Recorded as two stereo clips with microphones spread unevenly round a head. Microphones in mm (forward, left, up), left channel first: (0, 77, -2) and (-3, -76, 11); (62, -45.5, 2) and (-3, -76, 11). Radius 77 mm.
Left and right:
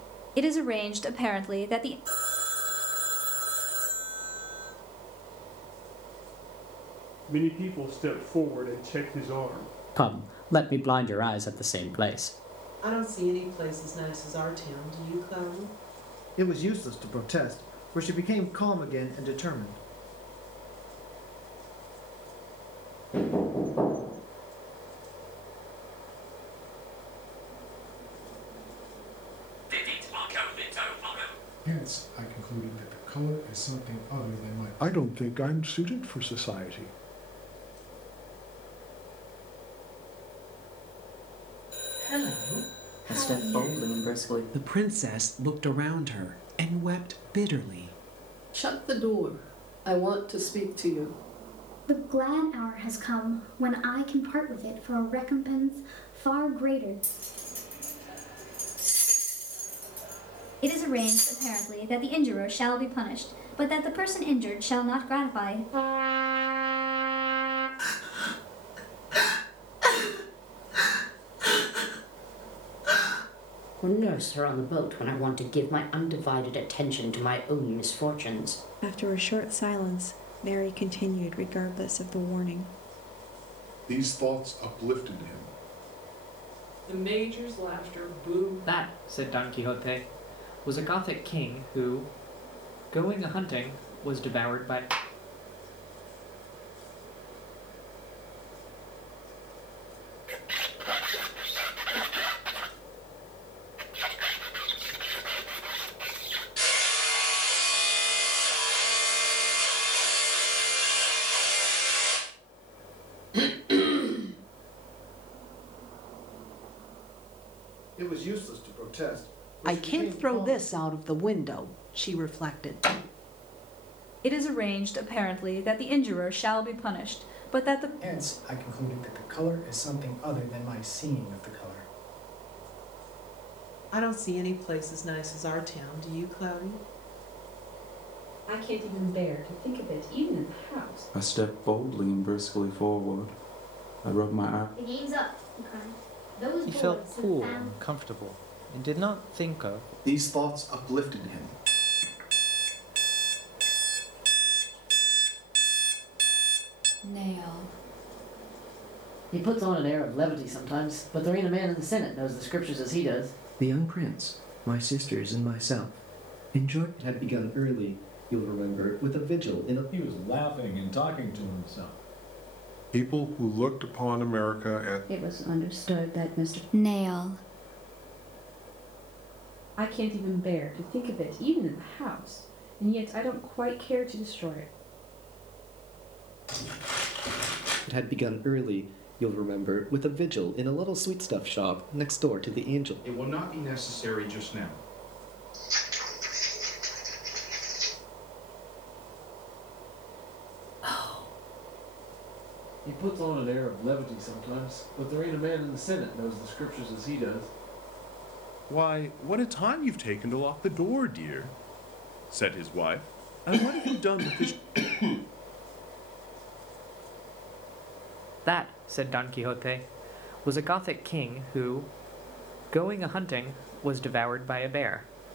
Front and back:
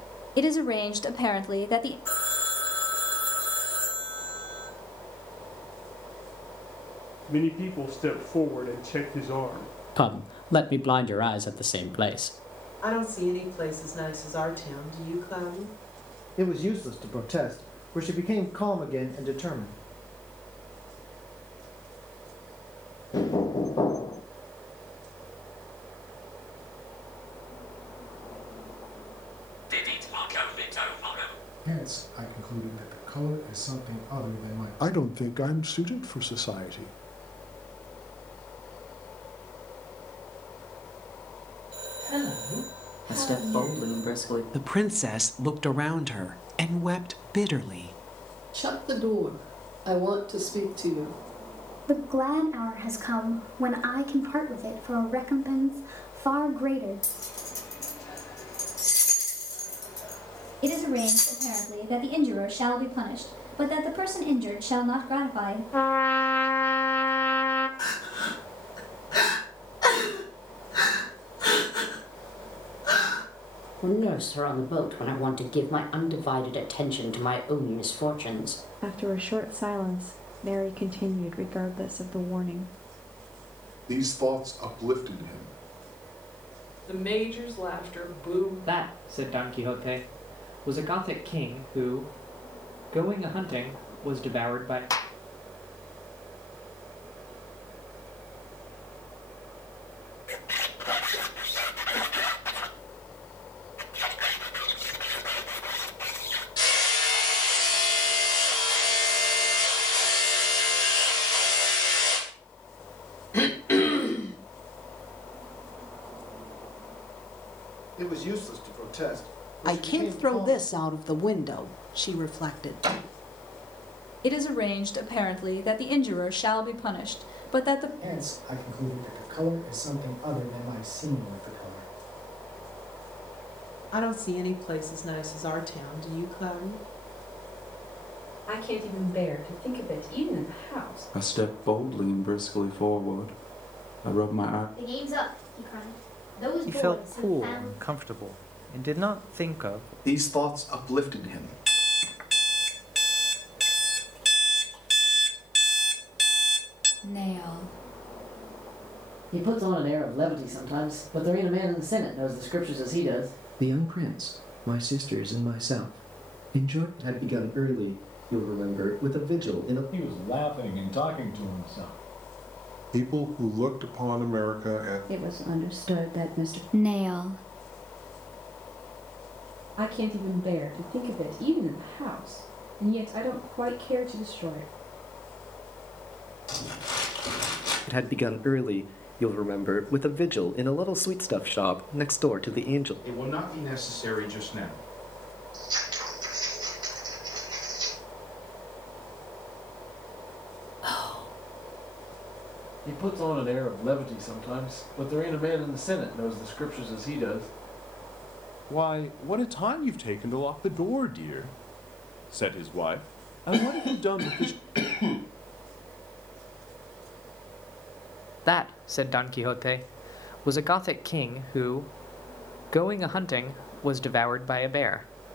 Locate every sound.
0.4 s a woman speaking: 5° right, 1.0 m
2.0 s a phone ringing: 30° right, 7.5 m
7.3 s a man speaking: 20° right, 1.5 m
10.0 s a man speaking: 20° left, 0.6 m
12.8 s a woman speaking: 35° right, 7.5 m
16.4 s a man speaking: 105° left, 1.2 m
23.1 s knocking: 5° left, 0.8 m
29.7 s whispering: 15° right, 2.5 m
31.6 s a man speaking: 145° right, 7.5 m
34.8 s a man speaking: 5° left, 1.0 m
41.7 s a man speaking: 165° left, 5 m
43.1 s a man speaking: 25° left, 2 m
44.5 s a woman speaking: 70° right, 0.8 m
48.5 s a woman speaking: 170° right, 4 m
51.9 s a woman speaking: 105° right, 4 m
57.0 s keys jangling: 15° right, 6.5 m
60.6 s a woman speaking: 170° left, 3 m
65.7 s a trumpet: 40° right, 1.3 m
67.8 s crying: straight ahead, 8.5 m
73.8 s a woman speaking: 45° left, 2 m
78.8 s a woman speaking: 130° left, 0.8 m
83.9 s a man speaking: 125° right, 4 m
86.9 s a woman speaking: 40° right, 6.5 m
88.7 s a man speaking: 155° left, 2 m
94.9 s a gunshot: 10° right, 0.8 m
100.3 s a squeak: 20° right, 1.0 m
106.6 s hammering: straight ahead, 7.5 m
113.3 s throat clearing: 30° right, 3.5 m
118.0 s a man speaking: 10° right, 6.5 m
119.7 s a woman speaking: 5° left, 1.0 m
122.8 s a door slam: 165° left, 5.5 m
124.2 s a woman speaking: 5° left, 1.5 m
128.0 s a man speaking: straight behind, 6 m
133.9 s a woman speaking: 40° left, 1.7 m
138.5 s a woman speaking: 30° right, 8 m
141.1 s a man speaking: 20° left, 1.4 m
144.8 s a woman speaking: straight ahead, 6 m
146.7 s a man speaking: 130° right, 0.7 m
150.1 s a man speaking: 25° right, 3 m
151.7 s an alarm clock: 70° right, 2 m
157.0 s a woman speaking: 25° right, 10 m
159.3 s a man speaking: straight behind, 2 m
163.6 s a man speaking: 165° right, 0.9 m
167.0 s a man speaking: 145° right, 4 m
169.9 s a man speaking: 50° left, 2.5 m
172.9 s a man speaking: 170° left, 1.1 m
175.1 s a woman speaking: 155° right, 1.1 m
176.7 s a woman speaking: 165° right, 0.6 m
179.8 s a woman speaking: 165° right, 1.5 m
186.5 s crumpling: 10° left, 5 m
187.9 s a man speaking: 40° right, 1.1 m
193.0 s a man speaking: straight ahead, 7 m
195.5 s scissors: 160° right, 5 m
200.8 s whispering: 10° left, 5 m
202.8 s a man speaking: 45° right, 3 m
208.7 s a man speaking: 55° left, 0.6 m
213.5 s a cough: 40° left, 2.5 m
218.5 s a man speaking: 15° right, 0.6 m